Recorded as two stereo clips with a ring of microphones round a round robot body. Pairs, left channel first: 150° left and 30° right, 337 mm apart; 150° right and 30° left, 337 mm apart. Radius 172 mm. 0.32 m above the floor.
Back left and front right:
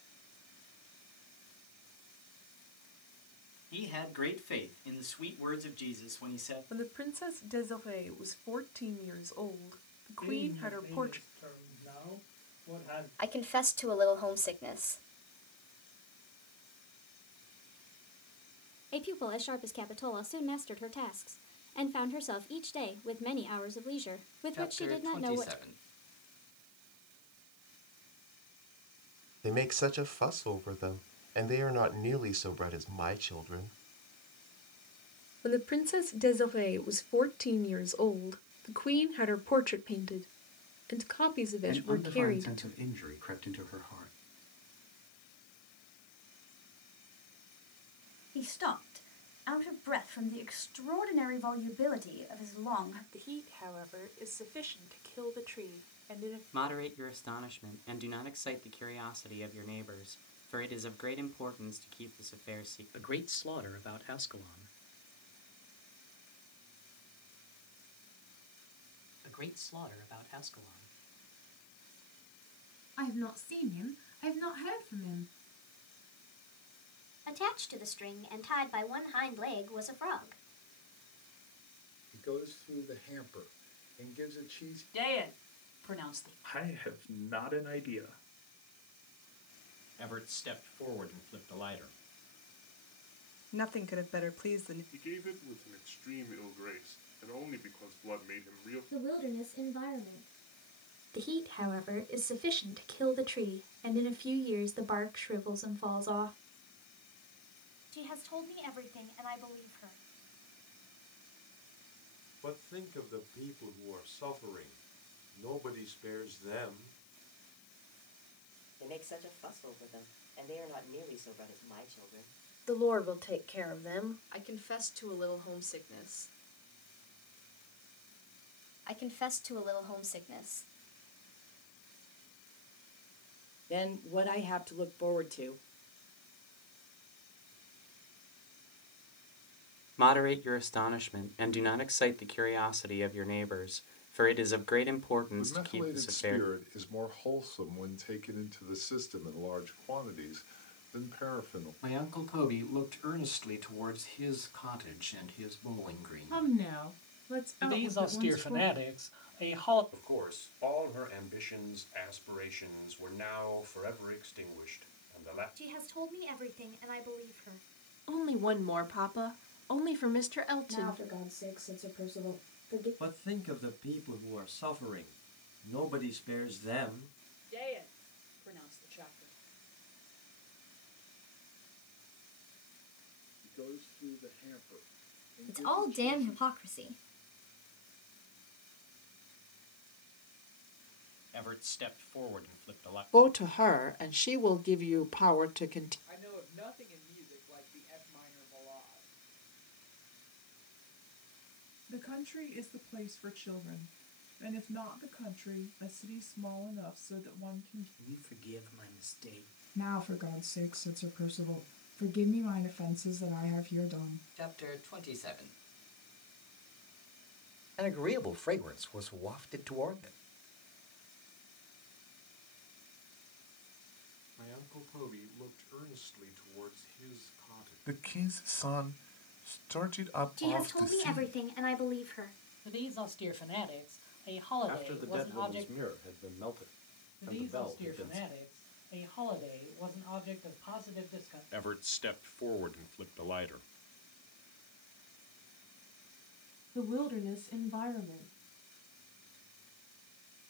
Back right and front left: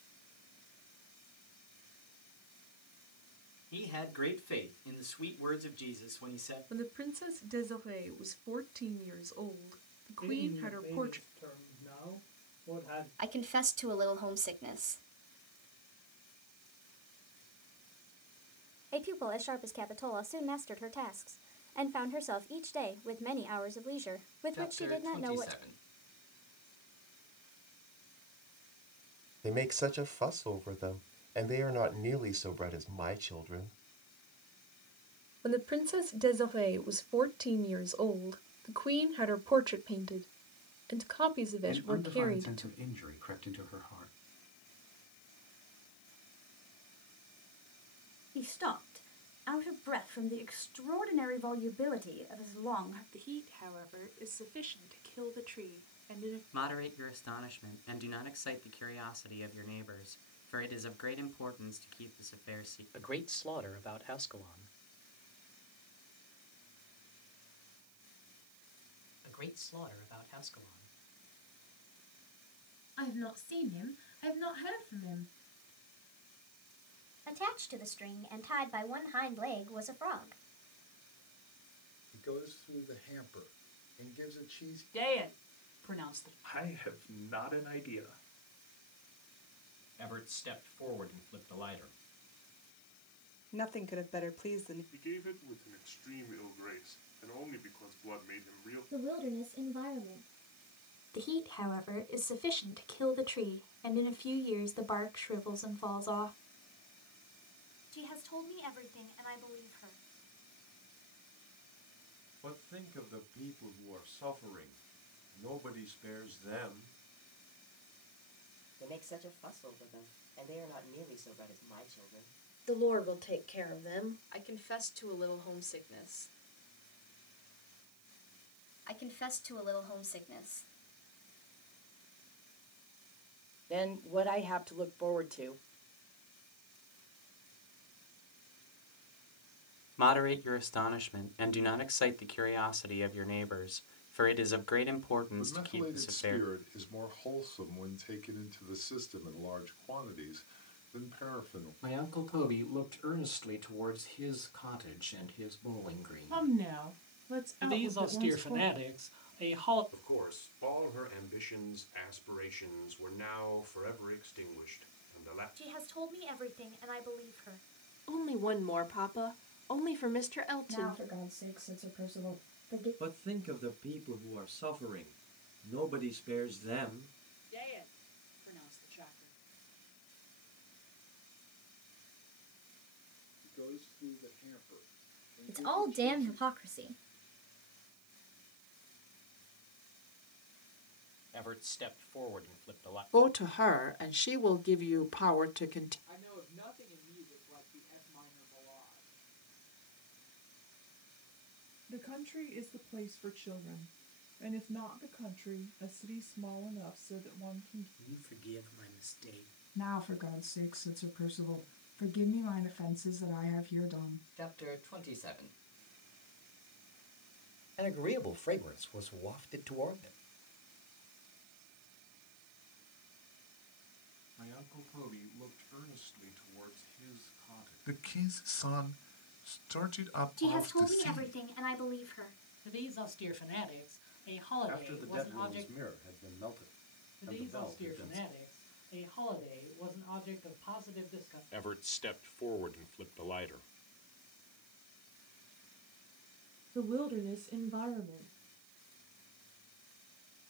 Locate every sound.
3.7 s a man speaking: 165° left, 3.5 m
6.7 s a woman speaking: 70° left, 1.3 m
10.2 s a woman speaking: 130° left, 5 m
13.2 s a woman speaking: 70° left, 1.2 m
18.9 s a woman speaking: 100° left, 0.9 m
24.5 s a man speaking: 175° left, 2.5 m
29.4 s a man speaking: 35° right, 1.0 m
35.4 s a woman speaking: 100° left, 1.1 m
41.7 s a man speaking: 135° left, 3.5 m
48.4 s a woman speaking: 125° left, 2.5 m
53.1 s a woman speaking: 40° left, 1.1 m
56.5 s a man speaking: 140° right, 1.7 m
62.9 s a man speaking: 125° left, 1.2 m
69.2 s a man speaking: straight behind, 2.5 m
73.0 s a woman speaking: 165° right, 4.5 m
77.3 s a woman speaking: 115° left, 2.5 m
82.1 s a man speaking: straight behind, 1.9 m
84.9 s a woman speaking: 125° left, 3 m
86.4 s a man speaking: 155° left, 4.5 m
90.0 s a man speaking: 175° left, 4 m
93.5 s a woman speaking: 150° left, 1.0 m
94.9 s a man speaking: 150° left, 5 m
98.9 s a woman speaking: 100° left, 5.5 m
101.1 s a woman speaking: 80° right, 1.4 m
107.9 s a woman speaking: 165° left, 2.5 m
112.4 s a man speaking: 115° left, 4.5 m
118.8 s a man speaking: 130° left, 6.5 m
122.7 s a woman speaking: 135° right, 1.2 m
124.3 s a woman speaking: 175° left, 1.7 m
128.9 s a woman speaking: 150° left, 1.9 m
133.7 s a woman speaking: 115° left, 1.1 m
140.0 s a man speaking: 165° right, 1.2 m
145.4 s a man speaking: 145° left, 2 m
151.8 s a man speaking: 130° left, 4 m
156.3 s a woman speaking: 85° left, 2.5 m
157.6 s a man speaking: 80° left, 1.6 m
159.9 s a man speaking: 160° left, 5 m
165.6 s a woman speaking: 20° right, 1.4 m
168.1 s a woman speaking: 155° left, 1.3 m
170.7 s a woman speaking: 120° left, 5 m
173.0 s a man speaking: 105° left, 4 m
177.5 s a woman speaking: 150° left, 5 m
183.4 s a man speaking: 135° left, 6 m
185.5 s a woman speaking: 85° left, 2 m
191.3 s a man speaking: 135° left, 1.8 m
193.1 s a woman speaking: 165° right, 0.9 m
196.1 s a woman speaking: 135° left, 6.5 m
201.9 s a woman speaking: 100° left, 6 m
208.0 s a man speaking: 155° left, 4 m
209.8 s a woman speaking: 170° right, 3.5 m
214.4 s a man speaking: 125° left, 4 m
217.8 s a man speaking: 125° right, 1.2 m
224.4 s a man speaking: 115° left, 4.5 m
227.9 s a man speaking: 130° right, 1.1 m
230.4 s a woman speaking: 155° left, 4 m
232.7 s a man speaking: 145° right, 1.6 m
234.7 s a man speaking: 145° left, 3 m
237.2 s a man speaking: 160° left, 2 m
241.5 s a man speaking: 155° left, 1.1 m
246.8 s a woman speaking: 90° left, 2 m